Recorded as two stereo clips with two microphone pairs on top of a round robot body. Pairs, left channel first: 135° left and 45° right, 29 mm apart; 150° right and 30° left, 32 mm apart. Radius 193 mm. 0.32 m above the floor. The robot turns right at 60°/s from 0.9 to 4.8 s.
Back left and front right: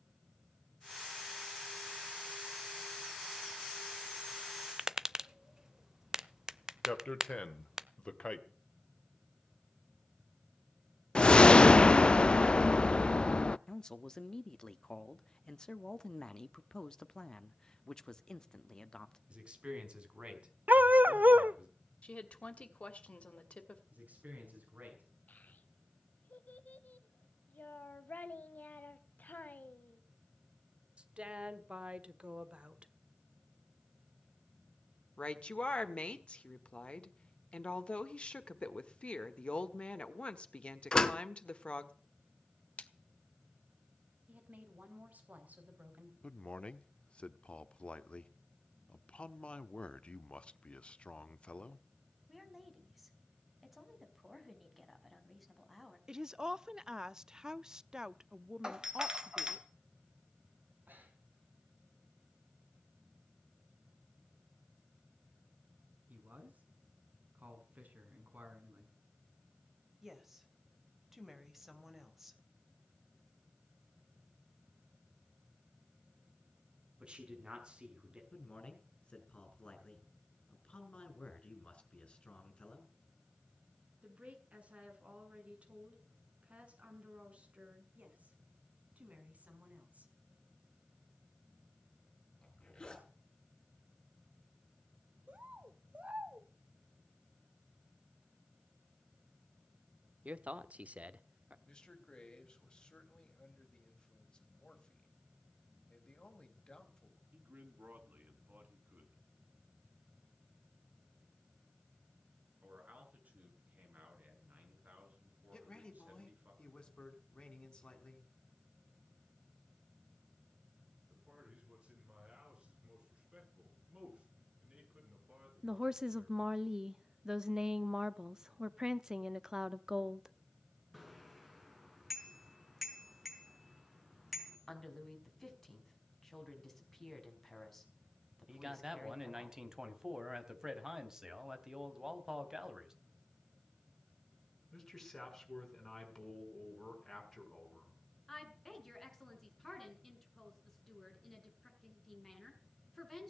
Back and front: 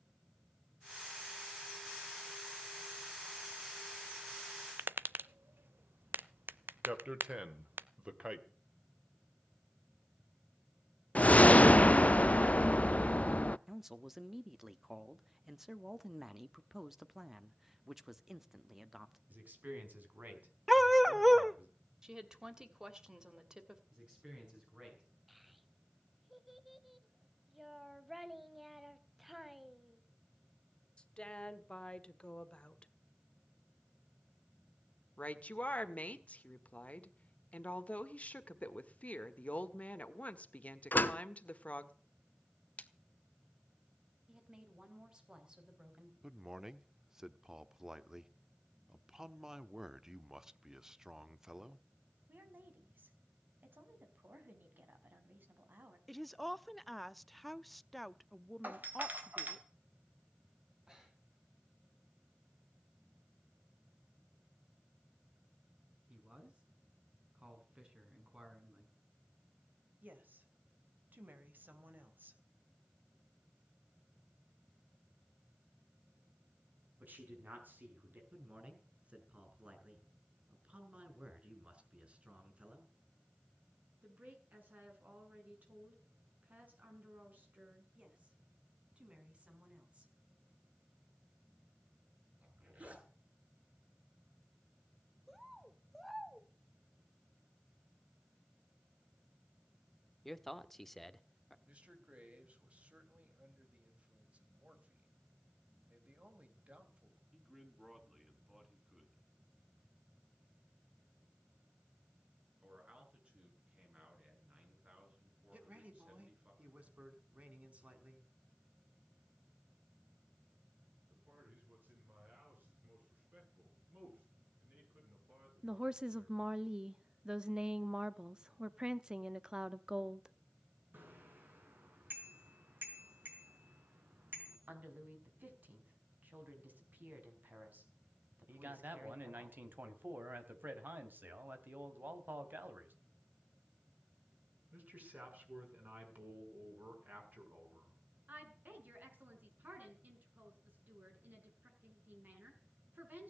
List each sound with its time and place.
4.8 s tapping: 25° left, 0.7 m
6.8 s a man speaking: 80° left, 2.5 m
11.2 s a whoosh: straight behind, 0.6 m
13.7 s a man speaking: 95° left, 1.6 m
19.3 s a man speaking: 5° left, 5.5 m
20.7 s a dog barking: 60° right, 0.7 m
22.0 s a woman speaking: 100° left, 3 m
23.9 s a man speaking: 30° right, 5 m
25.3 s a child speaking: 115° left, 1.6 m
31.0 s a woman speaking: 90° right, 1.9 m
35.2 s a woman speaking: 175° left, 1.9 m
40.9 s a door slam: 165° right, 1.7 m
42.8 s a splash: 165° left, 1.7 m
44.3 s a woman speaking: 30° right, 4 m
46.2 s a man speaking: 100° left, 1.3 m
52.3 s a woman speaking: 40° left, 4 m
56.1 s a woman speaking: 55° right, 0.8 m
58.6 s a doorbell: 15° left, 3.5 m
60.9 s breathing: 40° right, 4 m
66.1 s a man speaking: 25° right, 5.5 m
70.0 s a woman speaking: 35° left, 3.5 m
77.0 s a man speaking: 10° left, 5.5 m
78.3 s a man speaking: 85° left, 5 m
84.0 s a woman speaking: straight ahead, 7 m
88.0 s a woman speaking: 20° right, 6 m
92.4 s a zipper: 80° left, 6.5 m
95.3 s a bird: 55° right, 1.8 m
100.2 s a man speaking: 65° right, 1.3 m
101.7 s a man speaking: 75° left, 4 m
107.3 s a man speaking: 40° right, 5.5 m
112.6 s a man speaking: 20° right, 8 m
115.5 s a man speaking: 75° left, 4.5 m
121.1 s a man speaking: 10° left, 8 m
125.6 s a woman speaking: straight ahead, 1.1 m
130.9 s a bicycle bell: 40° left, 5 m
134.7 s a woman speaking: 55° left, 5 m
138.5 s a man speaking: 25° left, 3 m
144.7 s a man speaking: 55° left, 6.5 m
148.3 s a woman speaking: 55° left, 6 m